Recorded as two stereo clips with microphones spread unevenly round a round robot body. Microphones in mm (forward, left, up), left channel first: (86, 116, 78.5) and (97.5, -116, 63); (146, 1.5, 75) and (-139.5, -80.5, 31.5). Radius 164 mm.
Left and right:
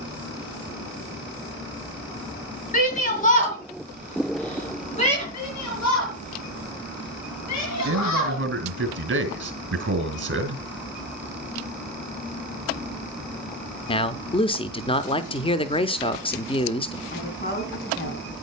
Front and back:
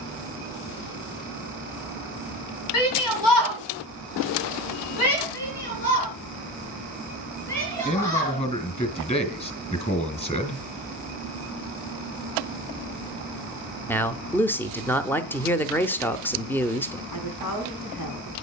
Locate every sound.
2.7 s a shout: 40° left, 3 m; by 5.2 s 30° left, 4.5 m
5.3 s a shout: 100° left, 5 m
7.8 s a man speaking: 55° right, 2.5 m
13.9 s a man speaking: 110° left, 0.8 m
17.1 s a woman speaking: 50° left, 5 m